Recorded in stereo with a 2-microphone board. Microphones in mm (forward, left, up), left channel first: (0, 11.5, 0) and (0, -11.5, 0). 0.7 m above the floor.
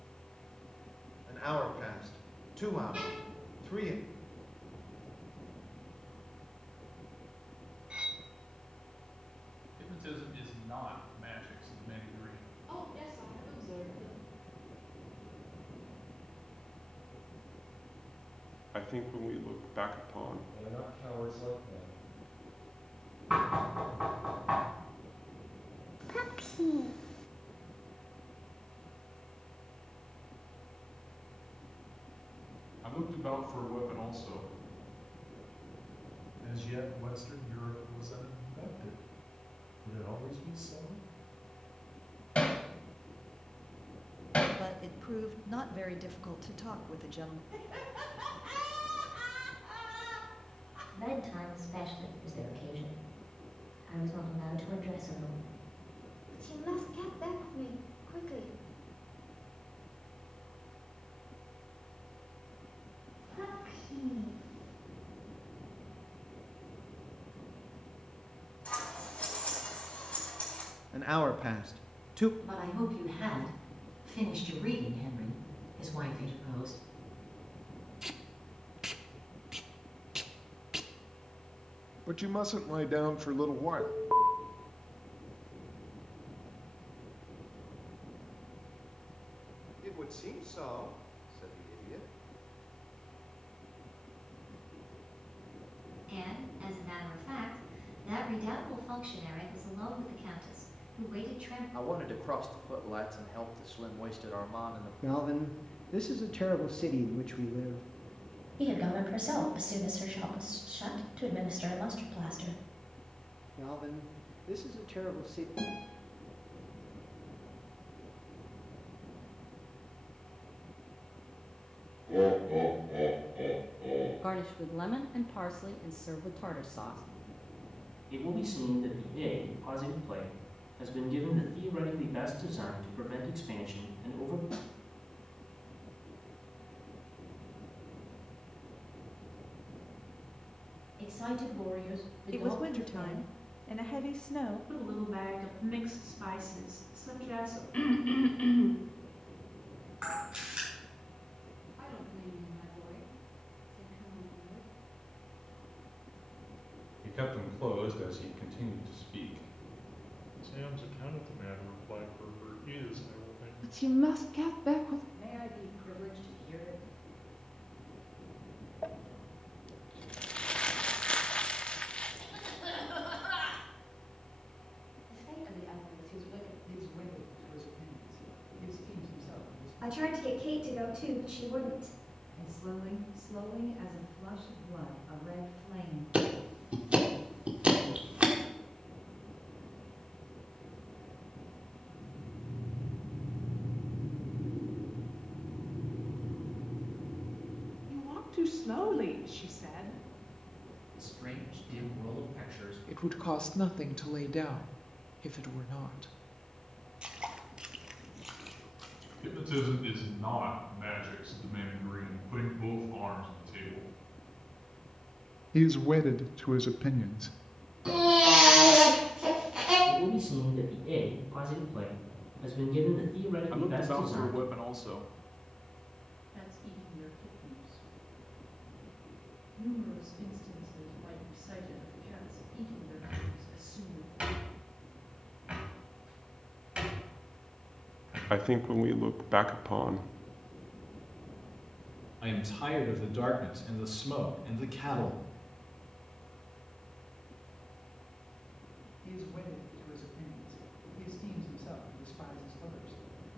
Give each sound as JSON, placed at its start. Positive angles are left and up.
{"t": 1.3, "sound": "a man speaking", "side_deg": 20, "distance_m": 2.5}
{"t": 2.9, "sound": "a violin", "side_deg": -80, "distance_m": 6.5}
{"t": 7.9, "sound": "cutlery clinking", "side_deg": -50, "distance_m": 0.7}
{"t": 9.8, "sound": "a man speaking", "side_deg": -75, "distance_m": 4.0}
{"t": 12.7, "sound": "a woman speaking", "side_deg": -20, "distance_m": 2.5}
{"t": 18.7, "sound": "a man speaking", "side_deg": 15, "distance_m": 1.2}
{"t": 20.5, "sound": "a man speaking", "side_deg": 5, "distance_m": 4.0}
{"t": 23.3, "sound": "knocking", "side_deg": -25, "distance_m": 6.0}
{"t": 26.0, "sound": "a child speaking", "side_deg": 25, "distance_m": 0.8}
{"t": 32.8, "sound": "a man speaking", "side_deg": 0, "distance_m": 3.5}
{"t": 36.4, "sound": "a man speaking", "side_deg": -35, "distance_m": 4.0}
{"t": 42.4, "sound": "hammering", "side_deg": 75, "distance_m": 1.9}
{"t": 44.6, "sound": "a woman speaking", "side_deg": -10, "distance_m": 1.0}
{"t": 47.5, "sound": "laughter", "side_deg": -50, "distance_m": 4.0}
{"t": 50.9, "sound": "a woman speaking", "side_deg": -15, "distance_m": 5.0}
{"t": 56.3, "sound": "a woman speaking", "side_deg": 55, "distance_m": 2.5}
{"t": 63.2, "sound": "a child speaking", "side_deg": -55, "distance_m": 7.0}
{"t": 68.7, "sound": "scissors", "side_deg": 80, "distance_m": 4.0}
{"t": 70.9, "sound": "a man speaking", "side_deg": -35, "distance_m": 0.6}
{"t": 72.4, "sound": "a woman speaking", "side_deg": -40, "distance_m": 5.0}
{"t": 78.0, "sound": "tape being pulled", "side_deg": -20, "distance_m": 0.6}
{"t": 82.1, "sound": "a man speaking", "side_deg": -25, "distance_m": 0.6}
{"t": 83.8, "sound": "an alarm", "side_deg": -45, "distance_m": 0.9}
{"t": 89.8, "sound": "a man speaking", "side_deg": 35, "distance_m": 1.8}
{"t": 96.1, "sound": "a woman speaking", "side_deg": -65, "distance_m": 5.5}
{"t": 101.7, "sound": "a man speaking", "side_deg": 15, "distance_m": 1.5}
{"t": 105.0, "sound": "a man speaking", "side_deg": 35, "distance_m": 0.9}
{"t": 108.6, "sound": "a woman speaking", "side_deg": -60, "distance_m": 3.5}
{"t": 113.6, "sound": "a man speaking", "side_deg": -20, "distance_m": 1.1}
{"t": 115.6, "sound": "a guitar", "side_deg": 50, "distance_m": 2.5}
{"t": 122.1, "sound": "laughter", "side_deg": -70, "distance_m": 6.5}
{"t": 124.2, "sound": "a woman speaking", "side_deg": 35, "distance_m": 0.7}
{"t": 128.1, "sound": "a man speaking", "side_deg": -20, "distance_m": 4.5}
{"t": 134.5, "sound": "a snare drum", "side_deg": 40, "distance_m": 1.6}
{"t": 141.0, "sound": "a woman speaking", "side_deg": -30, "distance_m": 4.5}
{"t": 142.3, "sound": "a woman speaking", "side_deg": 40, "distance_m": 1.0}
{"t": 144.7, "sound": "a woman speaking", "side_deg": -75, "distance_m": 7.5}
{"t": 147.7, "sound": "throat clearing", "side_deg": 85, "distance_m": 1.8}
{"t": 150.0, "sound": "a camera shutter", "side_deg": -50, "distance_m": 6.5}
{"t": 151.8, "sound": "a woman speaking", "side_deg": -70, "distance_m": 7.5}
{"t": 157.0, "sound": "a man speaking", "side_deg": -35, "distance_m": 3.5}
{"t": 160.4, "sound": "a man speaking", "side_deg": 70, "distance_m": 2.5}
{"t": 163.6, "sound": "a woman speaking", "side_deg": 0, "distance_m": 0.8}
{"t": 165.2, "sound": "a man speaking", "side_deg": 10, "distance_m": 1.7}
{"t": 168.8, "sound": "crumpling", "side_deg": 55, "distance_m": 0.6}
{"t": 172.2, "sound": "a cough", "side_deg": 50, "distance_m": 3.0}
{"t": 175.1, "sound": "a woman speaking", "side_deg": 15, "distance_m": 3.5}
{"t": 176.7, "sound": "a man speaking", "side_deg": -30, "distance_m": 5.0}
{"t": 179.8, "sound": "a woman speaking", "side_deg": -50, "distance_m": 7.5}
{"t": 182.4, "sound": "a woman speaking", "side_deg": -35, "distance_m": 7.5}
{"t": 186.1, "sound": "ticking", "side_deg": -70, "distance_m": 1.6}
{"t": 191.9, "sound": "breathing", "side_deg": 0, "distance_m": 1.5}
{"t": 197.9, "sound": "a woman speaking", "side_deg": -20, "distance_m": 2.0}
{"t": 200.9, "sound": "a man speaking", "side_deg": -40, "distance_m": 6.5}
{"t": 202.9, "sound": "a woman speaking", "side_deg": 40, "distance_m": 0.9}
{"t": 207.0, "sound": "footsteps", "side_deg": -45, "distance_m": 1.0}
{"t": 209.2, "sound": "a man speaking", "side_deg": -80, "distance_m": 5.5}
{"t": 215.5, "sound": "a man speaking", "side_deg": 20, "distance_m": 0.6}
{"t": 217.8, "sound": "a baby crying", "side_deg": -40, "distance_m": 5.5}
{"t": 219.9, "sound": "a man speaking", "side_deg": -40, "distance_m": 6.0}
{"t": 223.5, "sound": "a man speaking", "side_deg": -15, "distance_m": 1.4}
{"t": 226.3, "sound": "a woman speaking", "side_deg": -40, "distance_m": 5.5}
{"t": 233.0, "sound": "a cupboard door", "side_deg": -55, "distance_m": 3.0}
{"t": 238.3, "sound": "a man speaking", "side_deg": -45, "distance_m": 0.6}
{"t": 242.2, "sound": "a man speaking", "side_deg": -10, "distance_m": 2.5}
{"t": 249.0, "sound": "a man speaking", "side_deg": 80, "distance_m": 3.5}